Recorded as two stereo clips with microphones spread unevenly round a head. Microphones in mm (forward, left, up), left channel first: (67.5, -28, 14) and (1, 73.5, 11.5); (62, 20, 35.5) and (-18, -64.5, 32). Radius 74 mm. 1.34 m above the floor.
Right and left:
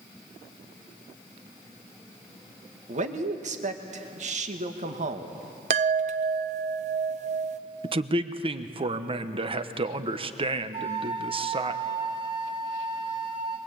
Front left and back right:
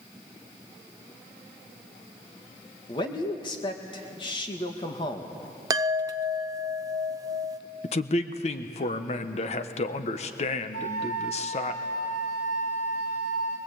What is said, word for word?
When do you expect she will come home? It's a big thing for a man to have to understand and to decide.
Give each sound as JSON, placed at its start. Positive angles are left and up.
{"t": 2.9, "sound": "a man speaking", "azimuth_deg": 100, "distance_m": 1.9}
{"t": 5.7, "sound": "a chime", "azimuth_deg": 165, "distance_m": 0.7}
{"t": 7.8, "sound": "a man speaking", "azimuth_deg": 80, "distance_m": 1.1}
{"t": 10.7, "sound": "a flute", "azimuth_deg": 80, "distance_m": 2.5}